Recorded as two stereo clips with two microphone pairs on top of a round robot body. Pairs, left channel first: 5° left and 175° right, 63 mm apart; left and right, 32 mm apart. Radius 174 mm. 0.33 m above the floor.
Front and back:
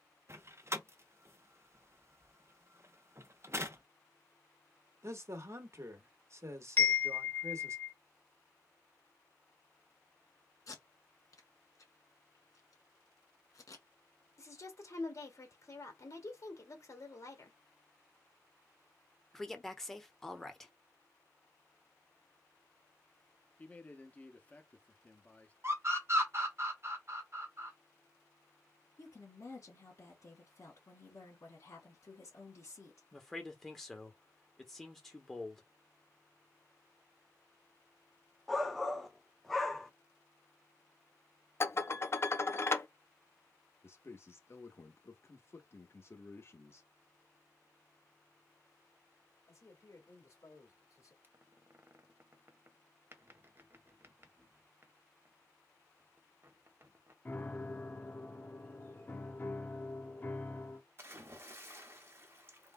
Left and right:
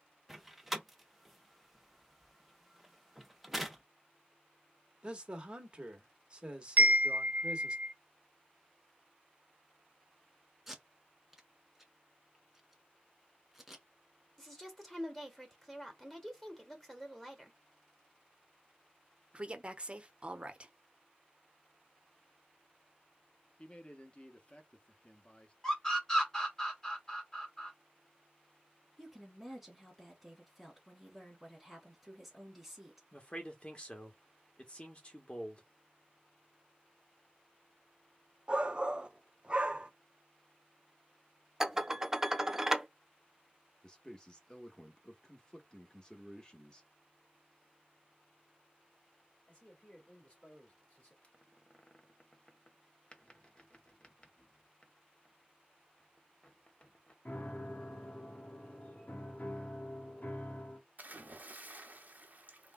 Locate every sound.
0.3 s a door slam: 170° right, 1.0 m
5.0 s a man speaking: 140° right, 1.3 m
6.8 s a chime: 55° right, 0.5 m
10.7 s tape being pulled: 10° right, 2 m
14.4 s a woman speaking: 5° left, 2 m
19.3 s a woman speaking: 70° right, 1.1 m
23.6 s a man speaking: 45° left, 1.0 m
25.6 s a scream: 170° left, 1.4 m
29.0 s a woman speaking: 10° right, 2 m
33.1 s a man speaking: 70° left, 1.4 m
38.5 s a shout: 75° right, 1.2 m
41.6 s dishes clattering: 25° right, 0.8 m
43.8 s a man speaking: 20° left, 1.0 m
49.5 s a man speaking: 30° left, 2 m
51.2 s a squeak: 140° left, 1.2 m
57.2 s a piano: 60° left, 0.9 m
61.0 s a splash: 125° right, 1.1 m